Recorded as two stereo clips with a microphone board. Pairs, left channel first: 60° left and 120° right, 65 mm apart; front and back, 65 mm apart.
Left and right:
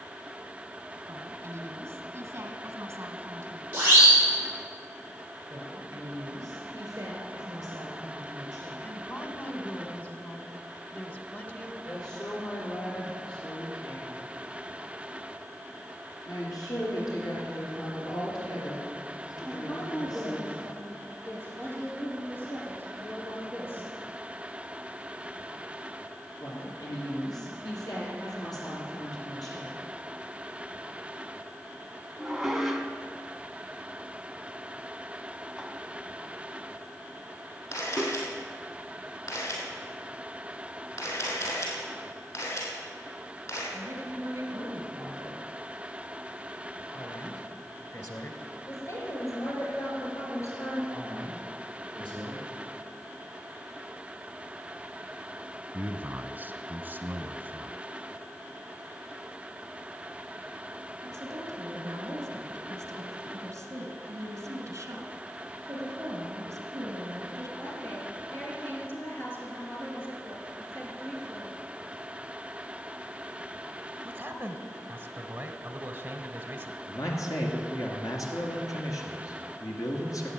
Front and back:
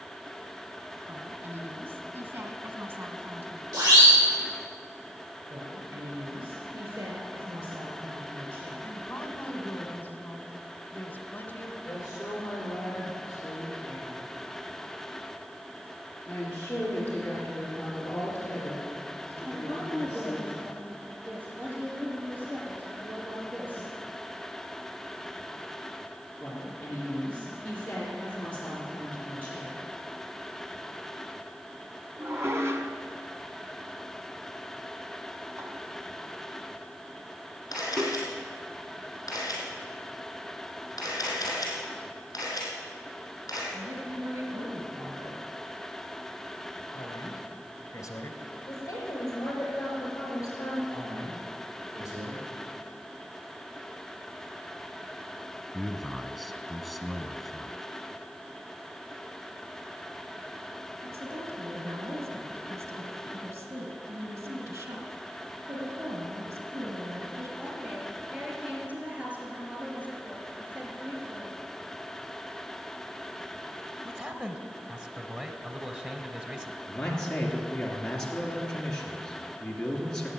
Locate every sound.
1.1 s a woman speaking: 150° right, 2 m
3.7 s a siren: straight behind, 7.5 m
5.5 s a woman speaking: 170° right, 3.5 m
8.8 s a woman speaking: 35° left, 1.4 m
11.8 s a woman speaking: 60° left, 6 m
16.2 s a woman speaking: 60° left, 4 m
19.4 s a woman speaking: 115° left, 6.5 m
26.4 s a woman speaking: 70° left, 6.5 m
32.2 s dishes clattering: 160° left, 1.3 m
37.7 s a camera shutter: 25° left, 4 m
43.7 s a woman speaking: 160° right, 3.5 m
46.9 s a man speaking: 35° left, 2.5 m
48.7 s a woman speaking: 25° left, 7.5 m
50.9 s a man speaking: 170° left, 5.5 m
55.7 s a man speaking: 100° right, 1.1 m
61.0 s a woman speaking: 160° right, 2.5 m
67.6 s a woman speaking: 110° left, 3.5 m
74.0 s a man speaking: 135° right, 1.1 m
76.9 s a man speaking: 80° left, 3 m